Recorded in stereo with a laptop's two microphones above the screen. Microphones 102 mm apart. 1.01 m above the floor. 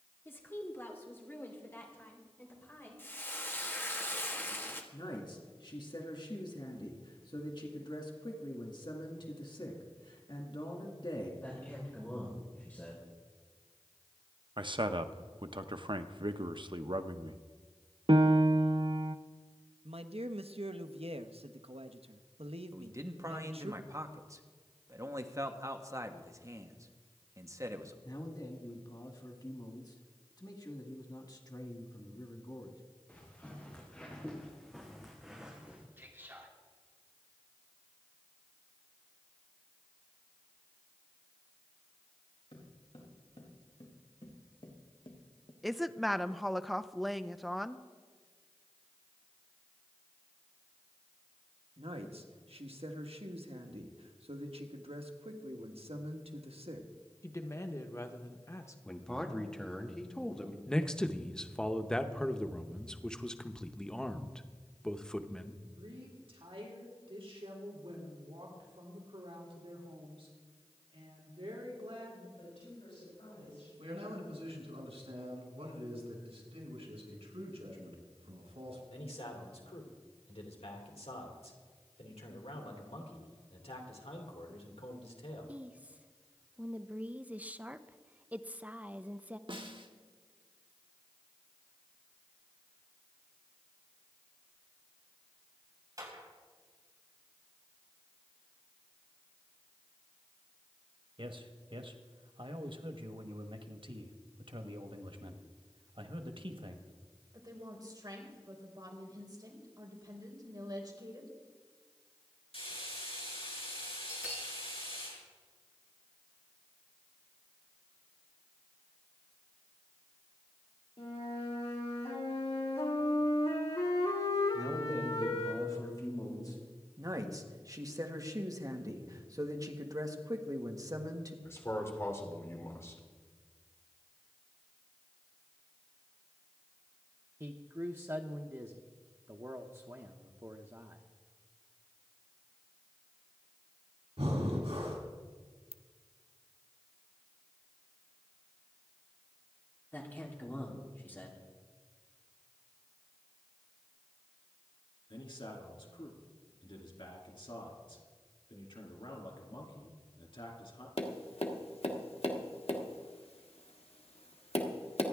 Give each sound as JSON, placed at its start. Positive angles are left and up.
{"t": 0.2, "sound": "a woman speaking", "side_deg": 20, "distance_m": 3.0}
{"t": 3.0, "sound": "frying", "side_deg": 20, "distance_m": 1.6}
{"t": 4.9, "sound": "a woman speaking", "side_deg": 50, "distance_m": 2.0}
{"t": 11.4, "sound": "a man speaking", "side_deg": 15, "distance_m": 4.0}
{"t": 14.6, "sound": "a man speaking", "side_deg": -55, "distance_m": 0.6}
{"t": 18.1, "sound": "a piano", "side_deg": -60, "distance_m": 0.5}
{"t": 19.9, "sound": "a man speaking", "side_deg": -75, "distance_m": 0.8}
{"t": 22.7, "sound": "a man speaking", "side_deg": -30, "distance_m": 1.3}
{"t": 28.0, "sound": "a man speaking", "side_deg": 40, "distance_m": 1.4}
{"t": 33.1, "sound": "footsteps", "side_deg": 15, "distance_m": 6.0}
{"t": 36.0, "sound": "a man speaking", "side_deg": -20, "distance_m": 3.0}
{"t": 42.5, "sound": "footsteps", "side_deg": 70, "distance_m": 5.0}
{"t": 45.6, "sound": "a woman speaking", "side_deg": 0, "distance_m": 0.6}
{"t": 51.8, "sound": "a woman speaking", "side_deg": -75, "distance_m": 1.4}
{"t": 57.2, "sound": "a woman speaking", "side_deg": 30, "distance_m": 0.9}
{"t": 58.9, "sound": "a man speaking", "side_deg": 5, "distance_m": 1.8}
{"t": 60.7, "sound": "a man speaking", "side_deg": 10, "distance_m": 0.7}
{"t": 65.8, "sound": "a woman speaking", "side_deg": -65, "distance_m": 3.0}
{"t": 72.4, "sound": "a woman speaking", "side_deg": 85, "distance_m": 8.0}
{"t": 73.8, "sound": "a man speaking", "side_deg": -80, "distance_m": 5.5}
{"t": 78.9, "sound": "a man speaking", "side_deg": 80, "distance_m": 2.5}
{"t": 85.5, "sound": "a woman speaking", "side_deg": -15, "distance_m": 0.8}
{"t": 89.5, "sound": "a snare drum", "side_deg": -55, "distance_m": 1.3}
{"t": 96.0, "sound": "a clap", "side_deg": -35, "distance_m": 7.0}
{"t": 101.2, "sound": "a man speaking", "side_deg": -55, "distance_m": 1.2}
{"t": 107.3, "sound": "a woman speaking", "side_deg": -40, "distance_m": 4.0}
{"t": 112.5, "sound": "frying", "side_deg": 75, "distance_m": 6.5}
{"t": 114.1, "sound": "a bell", "side_deg": -10, "distance_m": 4.0}
{"t": 121.0, "sound": "a flute", "side_deg": 70, "distance_m": 2.5}
{"t": 124.5, "sound": "a man speaking", "side_deg": 35, "distance_m": 5.0}
{"t": 127.0, "sound": "a woman speaking", "side_deg": -35, "distance_m": 1.7}
{"t": 131.4, "sound": "a man speaking", "side_deg": 25, "distance_m": 3.0}
{"t": 137.4, "sound": "a man speaking", "side_deg": -30, "distance_m": 0.6}
{"t": 144.2, "sound": "breathing", "side_deg": -80, "distance_m": 3.0}
{"t": 145.7, "sound": "a ringtone", "side_deg": -70, "distance_m": 0.5}
{"t": 149.9, "sound": "a man speaking", "side_deg": 20, "distance_m": 3.0}
{"t": 155.1, "sound": "a man speaking", "side_deg": 55, "distance_m": 2.5}
{"t": 161.0, "sound": "tapping", "side_deg": 80, "distance_m": 1.4}